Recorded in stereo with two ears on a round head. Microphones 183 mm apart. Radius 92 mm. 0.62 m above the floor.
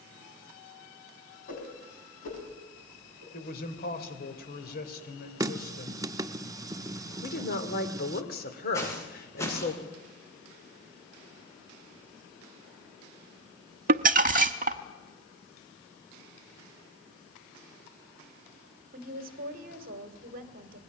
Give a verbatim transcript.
It was impossible to resist an existence. We did not like the looks of her, and so... When he was forty years old, he went one day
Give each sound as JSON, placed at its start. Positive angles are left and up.
{"t": 1.5, "sound": "a whoosh", "side_deg": 40, "distance_m": 5.5}
{"t": 3.3, "sound": "a man speaking", "side_deg": 50, "distance_m": 3.0}
{"t": 5.4, "sound": "a running tap", "side_deg": -15, "distance_m": 0.6}
{"t": 7.2, "sound": "a woman speaking", "side_deg": 50, "distance_m": 2.5}
{"t": 8.7, "sound": "footsteps", "side_deg": 15, "distance_m": 7.0}
{"t": 13.9, "sound": "crumpling", "side_deg": -40, "distance_m": 0.6}
{"t": 18.9, "sound": "a woman speaking", "side_deg": -45, "distance_m": 2.0}